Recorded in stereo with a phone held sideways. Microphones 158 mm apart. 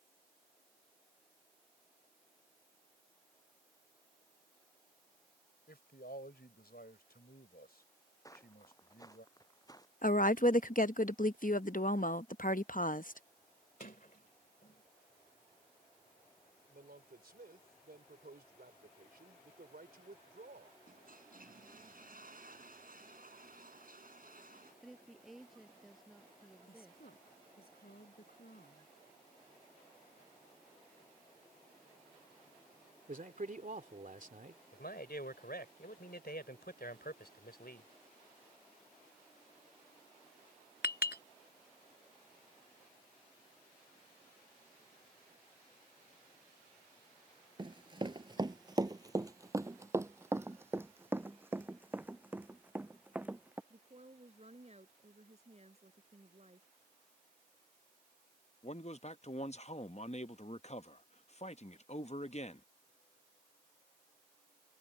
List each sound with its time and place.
5.7 s a man speaking: 80° left
8.2 s footsteps: 20° left (ahead or behind); by 9.9 s 25° left (ahead or behind)
10.0 s a woman speaking: 60° left (ahead or behind)
13.8 s a sliding door: 60° left (ahead or behind)
16.7 s a man speaking: 75° right (ahead or behind)
20.9 s a toilet flushing: 65° right (ahead or behind)
24.8 s a woman speaking: centre (ahead or behind)
26.7 s a woman speaking: 75° left (ahead or behind)
33.1 s a man speaking: 55° right (ahead or behind)
34.7 s a man speaking: 75° left (ahead or behind)
40.8 s a clink: 85° left
47.6 s running footsteps: 30° right (ahead or behind); by 53.6 s 10° right (ahead or behind)
53.7 s a woman speaking: 45° right (ahead or behind)
58.6 s a man speaking: 45° left (ahead or behind)